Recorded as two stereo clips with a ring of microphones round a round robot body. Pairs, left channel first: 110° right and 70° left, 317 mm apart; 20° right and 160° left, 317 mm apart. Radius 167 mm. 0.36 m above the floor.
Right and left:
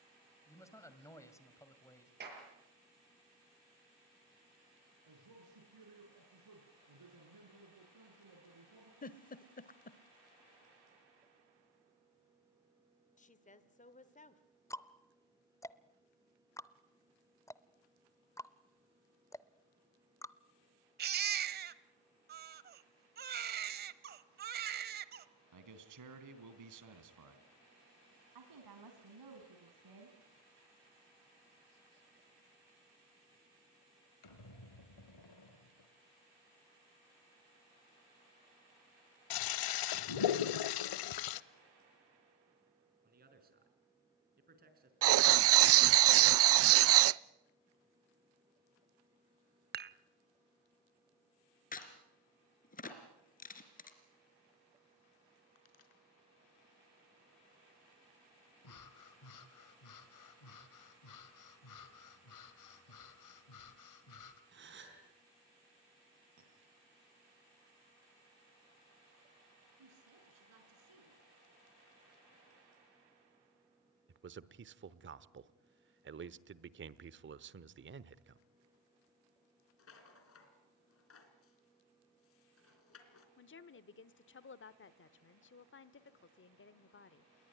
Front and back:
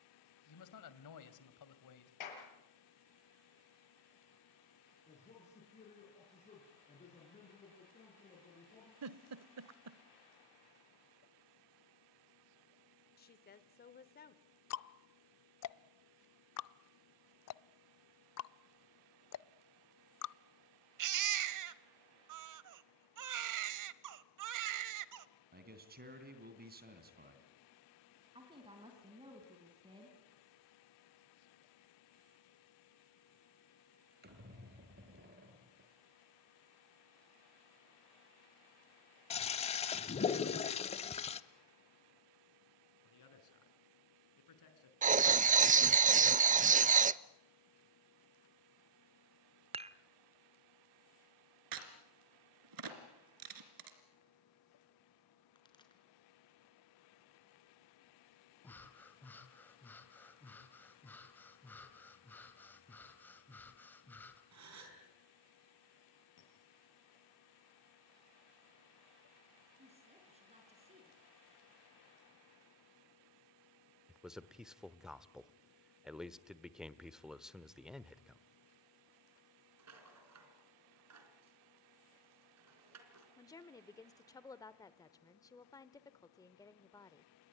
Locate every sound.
0.5 s a man speaking: 35° right, 2.5 m
2.2 s a clap: 5° left, 7 m
5.1 s a man speaking: 45° left, 5.5 m
9.0 s a giggle: 175° right, 1.0 m
13.2 s a woman speaking: 60° right, 1.3 m
14.7 s ticking: 35° right, 0.6 m
21.0 s a baby crying: 130° left, 0.9 m
25.5 s a man speaking: 95° left, 3 m
28.4 s a woman speaking: 85° left, 3.5 m
34.2 s a squeak: 140° right, 3 m
39.3 s a toilet flushing: 95° right, 0.7 m
43.0 s a man speaking: 5° left, 5 m
45.0 s writing: 100° left, 0.5 m
49.7 s dishes clattering: 100° left, 0.7 m
51.7 s a crack: straight behind, 3 m
55.5 s a pop: 100° right, 4.5 m
58.6 s breathing: 105° right, 2.5 m
64.5 s a gasp: 125° left, 4.5 m
66.4 s a clink: 20° left, 9.5 m
69.8 s a woman speaking: 85° left, 6 m
74.1 s a man speaking: 70° left, 1.0 m
79.8 s a rattle: 160° right, 3.5 m
83.4 s a woman speaking: 95° right, 0.9 m